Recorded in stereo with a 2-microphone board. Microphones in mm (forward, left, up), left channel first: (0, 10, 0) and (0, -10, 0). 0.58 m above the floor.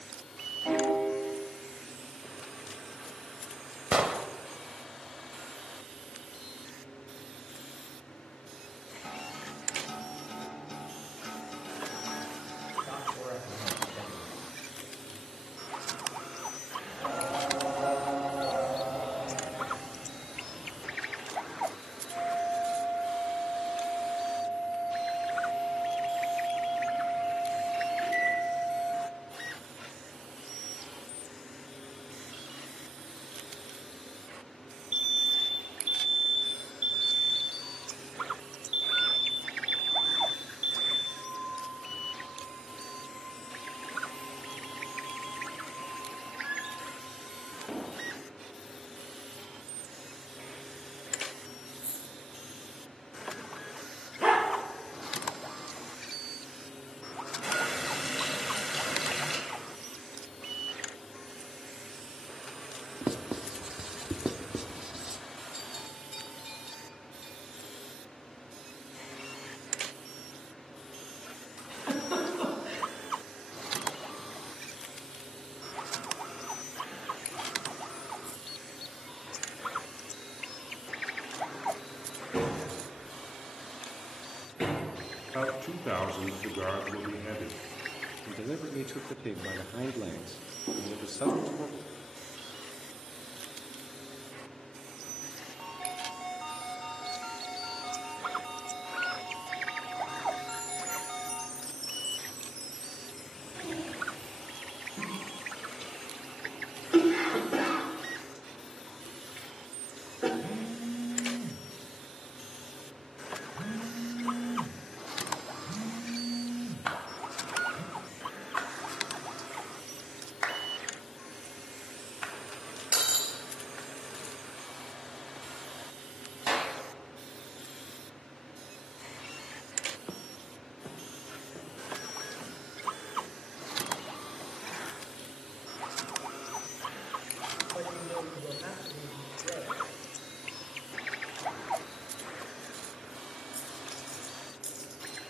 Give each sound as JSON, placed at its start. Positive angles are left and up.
{"t": 0.7, "sound": "a piano", "side_deg": 35, "distance_m": 2.0}
{"t": 3.9, "sound": "an explosion", "side_deg": -60, "distance_m": 0.7}
{"t": 9.0, "sound": "a guitar", "side_deg": 20, "distance_m": 1.8}
{"t": 12.9, "sound": "a man speaking", "side_deg": -25, "distance_m": 2.0}
{"t": 16.9, "sound": "singing", "side_deg": -35, "distance_m": 0.9}
{"t": 22.1, "sound": "a flute", "side_deg": -5, "distance_m": 4.5}
{"t": 28.0, "sound": "a microwave", "side_deg": 5, "distance_m": 5.0}
{"t": 34.9, "sound": "a fire alarm", "side_deg": -70, "distance_m": 5.0}
{"t": 41.0, "sound": "a flute", "side_deg": 5, "distance_m": 4.0}
{"t": 46.4, "sound": "a squeak", "side_deg": -65, "distance_m": 2.0}
{"t": 47.7, "sound": "an explosion", "side_deg": -10, "distance_m": 0.8}
{"t": 51.7, "sound": "a dropped coin", "side_deg": -30, "distance_m": 2.5}
{"t": 54.2, "sound": "a dog barking", "side_deg": -65, "distance_m": 3.0}
{"t": 57.4, "sound": "a running tap", "side_deg": -10, "distance_m": 2.0}
{"t": 63.0, "sound": "writing", "side_deg": -35, "distance_m": 0.5}
{"t": 65.5, "sound": "a bell", "side_deg": -35, "distance_m": 1.6}
{"t": 71.6, "sound": "a giggle", "side_deg": -40, "distance_m": 3.5}
{"t": 78.1, "sound": "a dropped coin", "side_deg": 20, "distance_m": 1.9}
{"t": 82.3, "sound": "a door slam", "side_deg": 50, "distance_m": 6.0}
{"t": 85.3, "sound": "a man speaking", "side_deg": 5, "distance_m": 1.0}
{"t": 88.3, "sound": "a man speaking", "side_deg": 30, "distance_m": 0.7}
{"t": 90.7, "sound": "dishes clattering", "side_deg": 10, "distance_m": 3.5}
{"t": 95.6, "sound": "a ringtone", "side_deg": 20, "distance_m": 1.8}
{"t": 100.5, "sound": "a chime", "side_deg": 20, "distance_m": 6.5}
{"t": 103.3, "sound": "a zipper", "side_deg": 65, "distance_m": 3.0}
{"t": 105.0, "sound": "a cough", "side_deg": -35, "distance_m": 1.8}
{"t": 110.4, "sound": "a phone buzzing", "side_deg": -10, "distance_m": 0.9}
{"t": 116.9, "sound": "a clap", "side_deg": 45, "distance_m": 1.3}
{"t": 122.9, "sound": "breaking glass", "side_deg": -60, "distance_m": 4.0}
{"t": 126.5, "sound": "a clap", "side_deg": -15, "distance_m": 2.5}
{"t": 130.1, "sound": "footsteps", "side_deg": 0, "distance_m": 1.1}
{"t": 134.5, "sound": "a zipper", "side_deg": 5, "distance_m": 5.5}
{"t": 137.7, "sound": "a woman speaking", "side_deg": -20, "distance_m": 1.8}
{"t": 143.5, "sound": "a dropped coin", "side_deg": -35, "distance_m": 1.6}